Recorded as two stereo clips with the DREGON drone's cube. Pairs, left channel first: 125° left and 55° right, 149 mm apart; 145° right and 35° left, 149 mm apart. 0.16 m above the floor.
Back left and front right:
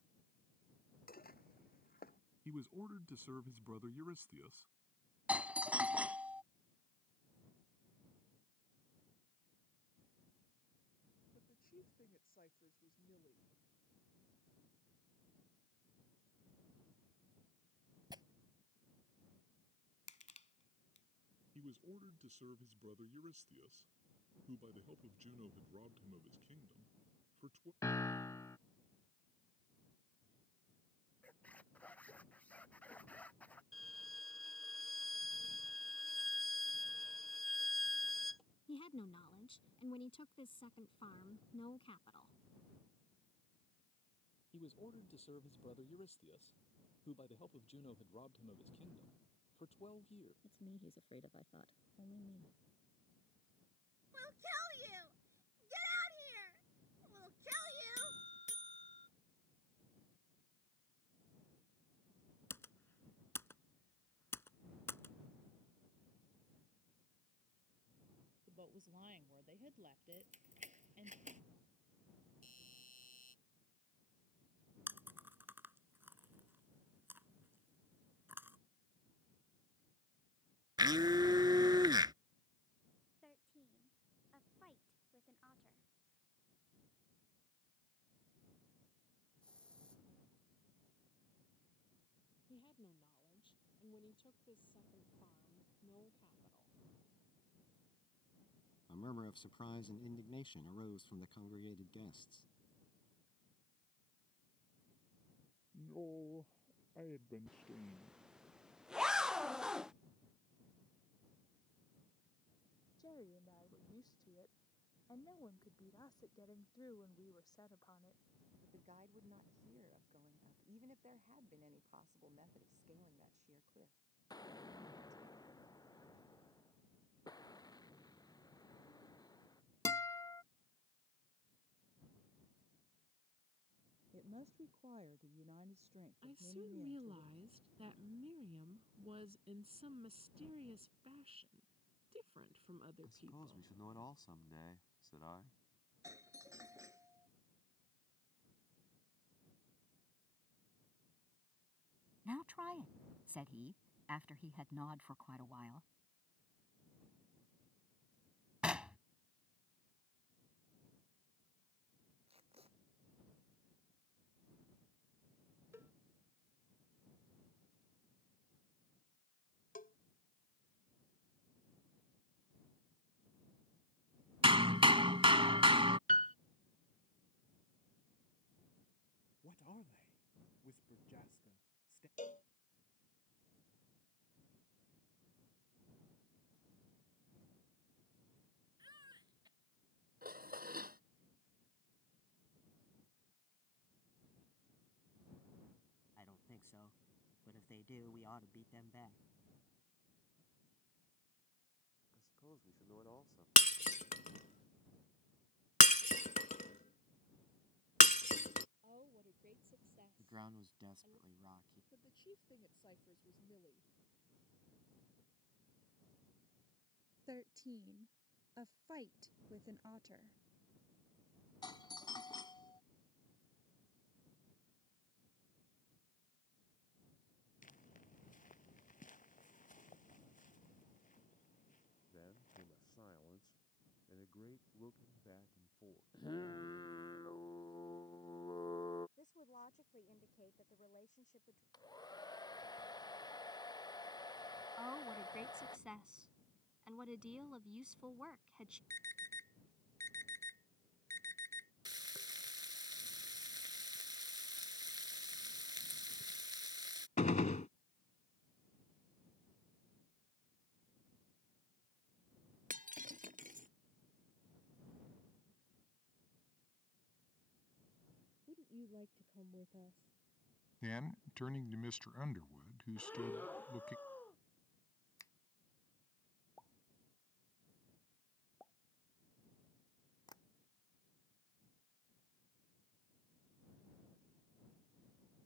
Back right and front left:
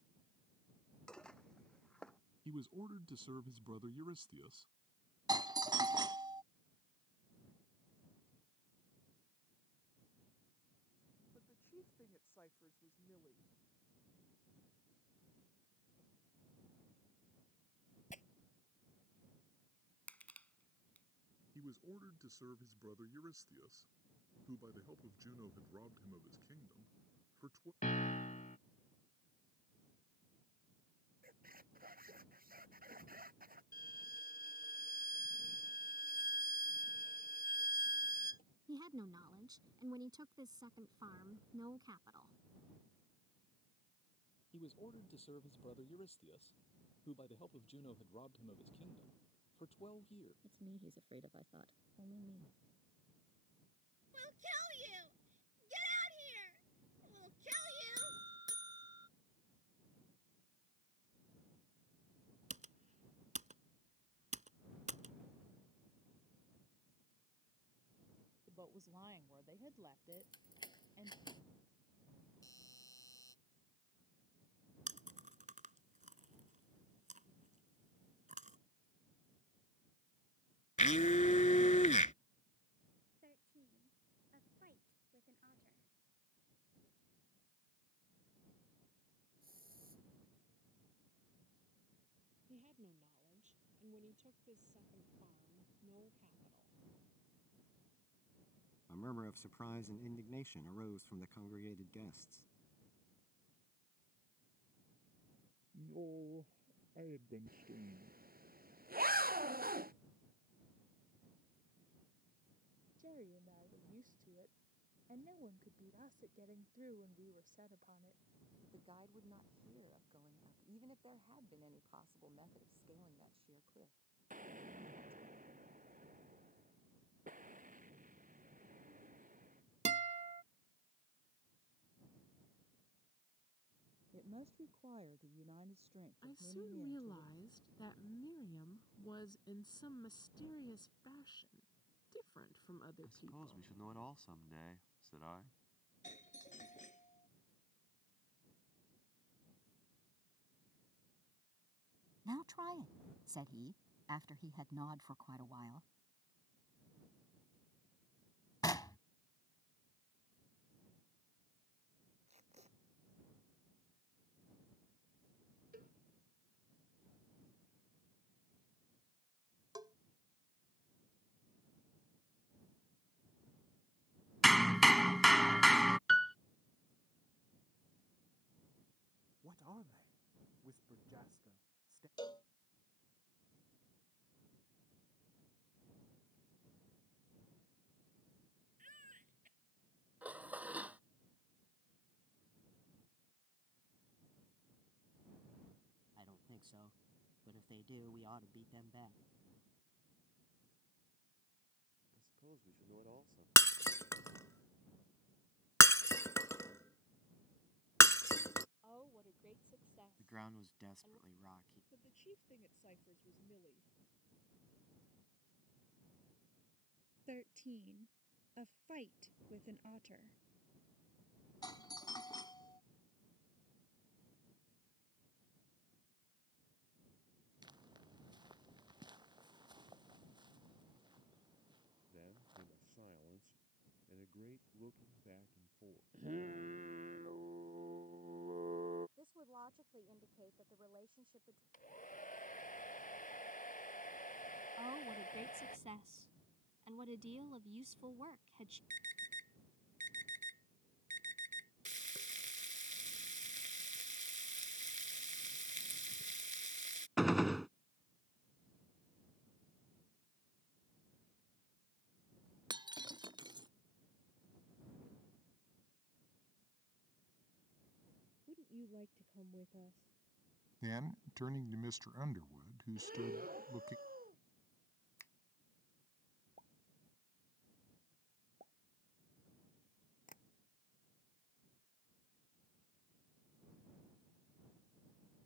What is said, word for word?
He was ordered to serve his brother Eurystheus. But the chief thing at Cyprus was Millie. He was ordered to serve his brother Eurystheus, who by the help of Juno had robbed him of his kingdom, for tw- He had no knowledge, and when he took this second farm, no capital. He was ordered to serve his brother Eurystheus, who by the help of Juno had robbed him of his kingdom, for twelve years. It's me he's afraid of, I thought. Only me. We'll kill you! Get out here! We'll kill you! The boat was lying where they had left it, and... Thirteen. A fight with an otter. He had no knowledge, and when he took this second farm, no capital. A murmur of surprise and indignation arose from the congregated guests. No, I had been shamed. Jerry and I were used to it, and no one could beat us at getting through when we were set upon it. But the guide would not hear of going up, even if there had been any possible method of scaling that sheer cliff. It must require the united strength of I many soon men realized that Miriam was in some mysterious fashion different from other I people. I suppose we shall know it all someday, said I. Now try it, said he, after he had gnawed for quite a while. What are they? Whispered Jasper. Sta I don't think so, but if they do, we ought to beat them back. I suppose we should know it also. Oh, what a great success. The ground was desperately rocky. But the chief thing at Cyprus was Millie. Thirteen. A fight with an otter. Then came a silence and a great looking back and forth. This would logically indicate that the relationship between... Oh, what a great success, and what a deal of useful work had... Sh Wouldn't you like to come with us? Then, turning to Mister Underwood, who stood looking...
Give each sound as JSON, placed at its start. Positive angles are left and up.
{"t": 1.1, "sound": "dishes clattering", "azimuth_deg": 130}
{"t": 2.5, "sound": "a man speaking", "azimuth_deg": 15}
{"t": 5.3, "sound": "a doorbell", "azimuth_deg": 15}
{"t": 11.3, "sound": "a woman speaking", "azimuth_deg": 140}
{"t": 18.1, "sound": "tearing paper", "azimuth_deg": -115}
{"t": 20.1, "sound": "crushing", "azimuth_deg": 140}
{"t": 21.6, "sound": "a man speaking", "azimuth_deg": -30}
{"t": 27.8, "sound": "a piano", "azimuth_deg": -170}
{"t": 31.2, "sound": "a squeak", "azimuth_deg": 45}
{"t": 33.7, "sound": "a violin", "azimuth_deg": -145}
{"t": 38.7, "sound": "a woman speaking", "azimuth_deg": 85}
{"t": 44.5, "sound": "a man speaking", "azimuth_deg": 170}
{"t": 50.4, "sound": "a woman speaking", "azimuth_deg": 80}
{"t": 54.1, "sound": "a shout", "azimuth_deg": 15}
{"t": 57.5, "sound": "a buzzer", "azimuth_deg": 95}
{"t": 62.5, "sound": "typing on a keyboard", "azimuth_deg": 55}
{"t": 68.5, "sound": "a woman speaking", "azimuth_deg": -35}
{"t": 70.1, "sound": "keys jangling", "azimuth_deg": -85}
{"t": 72.4, "sound": "a doorbell", "azimuth_deg": 145}
{"t": 74.9, "sound": "chewing", "azimuth_deg": 20}
{"t": 80.8, "sound": "a blender", "azimuth_deg": -115}
{"t": 83.2, "sound": "a woman speaking", "azimuth_deg": 35}
{"t": 89.4, "sound": "a hiss", "azimuth_deg": 40}
{"t": 92.5, "sound": "a woman speaking", "azimuth_deg": 70}
{"t": 98.9, "sound": "a man speaking", "azimuth_deg": 150}
{"t": 105.7, "sound": "a man speaking", "azimuth_deg": 40}
{"t": 107.5, "sound": "a zipper", "azimuth_deg": 30}
{"t": 113.0, "sound": "a woman speaking", "azimuth_deg": 60}
{"t": 118.6, "sound": "a woman speaking", "azimuth_deg": -15}
{"t": 124.3, "sound": "an explosion", "azimuth_deg": 60}
{"t": 129.8, "sound": "a guitar", "azimuth_deg": 60}
{"t": 134.1, "sound": "a woman speaking", "azimuth_deg": -10}
{"t": 136.2, "sound": "a woman speaking", "azimuth_deg": -90}
{"t": 143.0, "sound": "a man speaking", "azimuth_deg": 140}
{"t": 146.0, "sound": "a doorbell", "azimuth_deg": -125}
{"t": 152.2, "sound": "a woman speaking", "azimuth_deg": 15}
{"t": 158.6, "sound": "knocking", "azimuth_deg": -130}
{"t": 162.3, "sound": "tape being pulled", "azimuth_deg": -5}
{"t": 165.7, "sound": "a cowbell", "azimuth_deg": 20}
{"t": 169.8, "sound": "a bell", "azimuth_deg": 100}
{"t": 174.4, "sound": "hammering", "azimuth_deg": -55}
{"t": 176.1, "sound": "a piano", "azimuth_deg": -60}
{"t": 179.4, "sound": "a man speaking", "azimuth_deg": 95}
{"t": 182.2, "sound": "a cowbell", "azimuth_deg": 155}
{"t": 188.8, "sound": "a baby crying", "azimuth_deg": 5}
{"t": 190.2, "sound": "dishes clattering", "azimuth_deg": -45}
{"t": 196.2, "sound": "a man speaking", "azimuth_deg": 60}
{"t": 202.1, "sound": "a man speaking", "azimuth_deg": 60}
{"t": 203.6, "sound": "breaking glass", "azimuth_deg": 145}
{"t": 208.8, "sound": "a woman speaking", "azimuth_deg": -45}
{"t": 210.2, "sound": "a man speaking", "azimuth_deg": -60}
{"t": 211.9, "sound": "a woman speaking", "azimuth_deg": -175}
{"t": 217.3, "sound": "a woman speaking", "azimuth_deg": 10}
{"t": 221.6, "sound": "a doorbell", "azimuth_deg": 170}
{"t": 227.6, "sound": "footsteps", "azimuth_deg": 95}
{"t": 232.1, "sound": "a man speaking", "azimuth_deg": 65}
{"t": 236.1, "sound": "singing", "azimuth_deg": 65}
{"t": 239.2, "sound": "a woman speaking", "azimuth_deg": 90}
{"t": 241.7, "sound": "a hair dryer", "azimuth_deg": -170}
{"t": 244.8, "sound": "a woman speaking", "azimuth_deg": 25}
{"t": 248.9, "sound": "an alarm", "azimuth_deg": 55}
{"t": 251.8, "sound": "frying", "azimuth_deg": 5}
{"t": 257.2, "sound": "a gunshot", "azimuth_deg": 125}
{"t": 262.7, "sound": "breaking glass", "azimuth_deg": -25}
{"t": 268.5, "sound": "a woman speaking", "azimuth_deg": -5}
{"t": 270.8, "sound": "a man speaking", "azimuth_deg": 50}
{"t": 273.0, "sound": "breathing", "azimuth_deg": 45}
{"t": 275.2, "sound": "a finger snap", "azimuth_deg": 165}
{"t": 276.6, "sound": "a pop", "azimuth_deg": 40}
{"t": 280.3, "sound": "tapping", "azimuth_deg": -175}